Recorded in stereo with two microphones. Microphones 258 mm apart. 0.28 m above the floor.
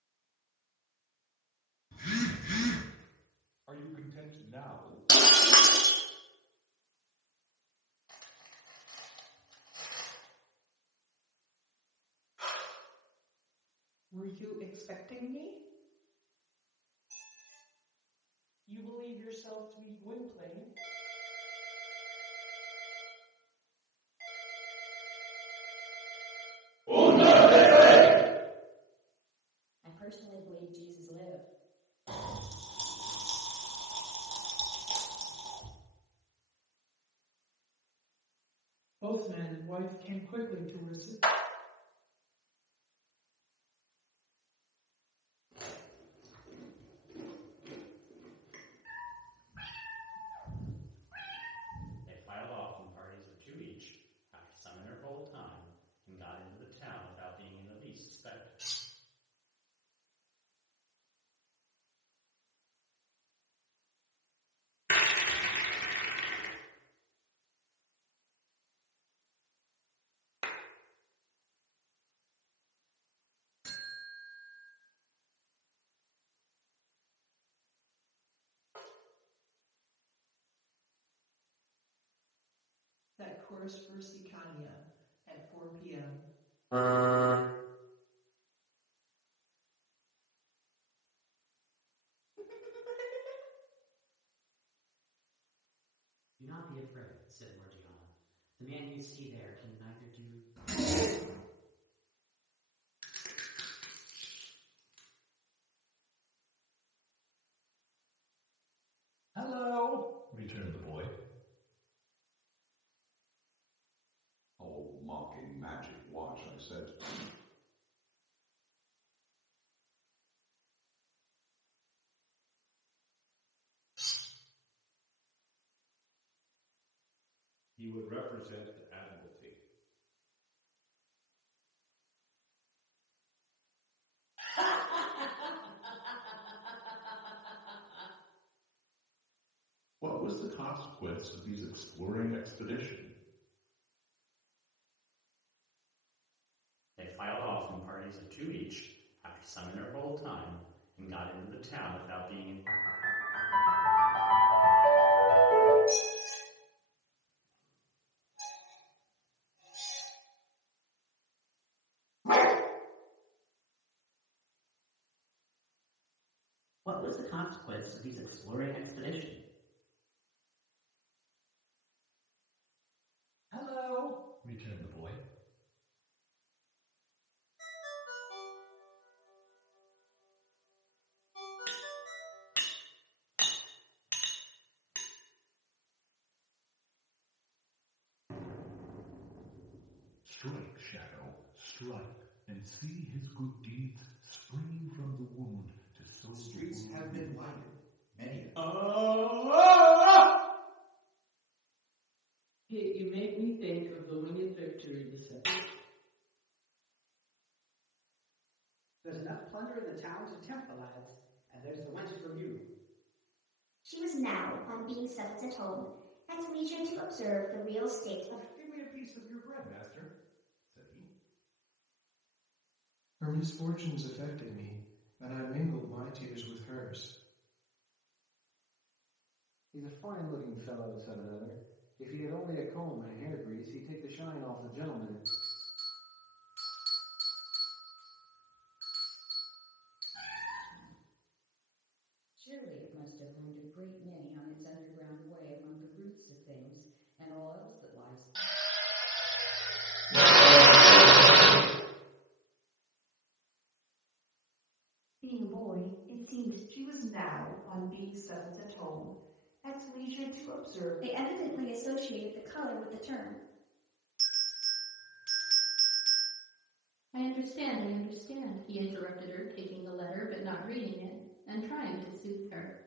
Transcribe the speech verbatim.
Are you content now? Were you expecting me? You believe yourself to be Gwynplaine? I personally believe Jesus lived. Both man and wife came quickly towards it. They filed off in parties of two each, after some interval of time, and got into the town without being in the least suspected. That course for Sicania at four p.m. Do not be afraid, said Morgiana. The man you see there can neither do... Hello, returned the boy. Oh, mocking magic watch, I said. He would represent the Admiralty. What was the consequence of these exploring expeditions? They filed off in parties of two each, after some interval of time, and got into the town without being in... What was the consequence of these exploring expeditions? Hello, returned the boy. Strike, Shadow, strike, and see his good deeds springing from the wound to sow the streets have been widened. Many of them. Oh! Hey, you make me think of the winged victory in the second. There's enough plunder in the town to tempt the lads, and there's the wench from you. She was now on being settled at home, and leisure to observe the real state of... Give me a piece of your bread, master, said he. Her misfortunes affected me, and I mingled my tears with hers. He's a fine-looking fellow, said another. If he had only a comb and hair grease, he'd take the shine off the gentleman. Surely it must have learned a great many on its underground way among the roots of things, and all else that lies. Being a boy, it seemed she was now on being settled at home, at leisure to observe. They evidently associated the color with the term. I understand, I understand, he interrupted her, taking the letter but not reading it, and trying to soothe her.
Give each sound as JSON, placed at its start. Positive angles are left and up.
{"t": 1.9, "sound": "a phone buzzing", "side_deg": 35, "distance_m": 0.5}
{"t": 3.7, "sound": "a man speaking", "side_deg": 5, "distance_m": 1.1}
{"t": 5.1, "sound": "breaking glass", "side_deg": 15, "distance_m": 0.9}
{"t": 8.1, "sound": "cutlery clinking", "side_deg": 15, "distance_m": 0.5}
{"t": 12.4, "sound": "breathing", "side_deg": 0, "distance_m": 1.1}
{"t": 14.1, "sound": "a woman speaking", "side_deg": -5, "distance_m": 1.0}
{"t": 17.1, "sound": "a squeak", "side_deg": -45, "distance_m": 0.7}
{"t": 18.7, "sound": "a woman speaking", "side_deg": 30, "distance_m": 1.3}
{"t": 20.8, "sound": "a ringtone", "side_deg": -45, "distance_m": 1.0}
{"t": 26.9, "sound": "a shout", "side_deg": -15, "distance_m": 1.3}
{"t": 29.8, "sound": "a woman speaking", "side_deg": 0, "distance_m": 1.2}
{"t": 32.1, "sound": "a pop", "side_deg": -25, "distance_m": 0.9}
{"t": 39.0, "sound": "a woman speaking", "side_deg": -30, "distance_m": 1.1}
{"t": 41.2, "sound": "a clap", "side_deg": 35, "distance_m": 1.0}
{"t": 45.5, "sound": "chewing", "side_deg": -15, "distance_m": 1.2}
{"t": 48.9, "sound": "a cat meowing", "side_deg": 75, "distance_m": 1.1}
{"t": 52.1, "sound": "a man speaking", "side_deg": 15, "distance_m": 1.1}
{"t": 58.6, "sound": "cutlery clinking", "side_deg": 0, "distance_m": 0.7}
{"t": 64.9, "sound": "a rattle", "side_deg": 35, "distance_m": 0.7}
{"t": 70.4, "sound": "a clap", "side_deg": -20, "distance_m": 0.8}
{"t": 73.6, "sound": "a buzzer", "side_deg": -50, "distance_m": 1.9}
{"t": 78.8, "sound": "a snare drum", "side_deg": -5, "distance_m": 1.5}
{"t": 83.2, "sound": "a woman speaking", "side_deg": 35, "distance_m": 1.4}
{"t": 86.7, "sound": "typing on a keyboard", "side_deg": 20, "distance_m": 1.2}
{"t": 92.4, "sound": "laughter", "side_deg": 20, "distance_m": 0.9}
{"t": 96.4, "sound": "a man speaking", "side_deg": -50, "distance_m": 2.0}
{"t": 100.6, "sound": "a zipper", "side_deg": 5, "distance_m": 1.6}
{"t": 103.0, "sound": "a crack", "side_deg": -35, "distance_m": 0.6}
{"t": 109.3, "sound": "a man speaking", "side_deg": -15, "distance_m": 1.7}
{"t": 114.6, "sound": "a man speaking", "side_deg": 10, "distance_m": 1.4}
{"t": 117.0, "sound": "an explosion", "side_deg": -20, "distance_m": 0.8}
{"t": 124.0, "sound": "cutlery clinking", "side_deg": 15, "distance_m": 0.7}
{"t": 127.8, "sound": "a man speaking", "side_deg": 35, "distance_m": 1.7}
{"t": 134.4, "sound": "laughter", "side_deg": 25, "distance_m": 1.7}
{"t": 140.0, "sound": "a man speaking", "side_deg": 30, "distance_m": 1.5}
{"t": 147.0, "sound": "a man speaking", "side_deg": 15, "distance_m": 1.1}
{"t": 152.7, "sound": "a piano", "side_deg": 5, "distance_m": 1.2}
{"t": 155.9, "sound": "a squeak", "side_deg": -50, "distance_m": 1.3}
{"t": 162.2, "sound": "a dog barking", "side_deg": 70, "distance_m": 1.1}
{"t": 166.8, "sound": "a man speaking", "side_deg": 25, "distance_m": 1.6}
{"t": 173.5, "sound": "a man speaking", "side_deg": 40, "distance_m": 2.0}
{"t": 177.6, "sound": "a ringtone", "side_deg": 45, "distance_m": 0.7}
{"t": 181.7, "sound": "cutlery clinking", "side_deg": 5, "distance_m": 0.5}
{"t": 188.3, "sound": "an explosion", "side_deg": -10, "distance_m": 0.5}
{"t": 190.2, "sound": "a man speaking", "side_deg": -30, "distance_m": 1.5}
{"t": 196.3, "sound": "a man speaking", "side_deg": 35, "distance_m": 1.4}
{"t": 198.6, "sound": "a scream", "side_deg": -25, "distance_m": 1.6}
{"t": 202.7, "sound": "a woman speaking", "side_deg": 30, "distance_m": 1.8}
{"t": 205.4, "sound": "a snare drum", "side_deg": -50, "distance_m": 2.0}
{"t": 209.0, "sound": "a man speaking", "side_deg": -40, "distance_m": 1.9}
{"t": 213.8, "sound": "a woman speaking", "side_deg": -40, "distance_m": 1.3}
{"t": 218.6, "sound": "a man speaking", "side_deg": 40, "distance_m": 1.7}
{"t": 223.2, "sound": "a man speaking", "side_deg": 25, "distance_m": 1.1}
{"t": 229.7, "sound": "a man speaking", "side_deg": 15, "distance_m": 1.2}
{"t": 235.2, "sound": "a bell", "side_deg": -60, "distance_m": 1.7}
{"t": 240.1, "sound": "a cat meowing", "side_deg": 20, "distance_m": 1.3}
{"t": 242.4, "sound": "a woman speaking", "side_deg": -20, "distance_m": 1.0}
{"t": 248.3, "sound": "a drill", "side_deg": -20, "distance_m": 1.4}
{"t": 255.2, "sound": "a woman speaking", "side_deg": 5, "distance_m": 0.9}
{"t": 256.7, "sound": "a woman speaking", "side_deg": 30, "distance_m": 1.5}
{"t": 261.0, "sound": "a woman speaking", "side_deg": -35, "distance_m": 1.6}
{"t": 264.2, "sound": "a bell", "side_deg": -5, "distance_m": 1.3}
{"t": 267.1, "sound": "a woman speaking", "side_deg": 35, "distance_m": 1.2}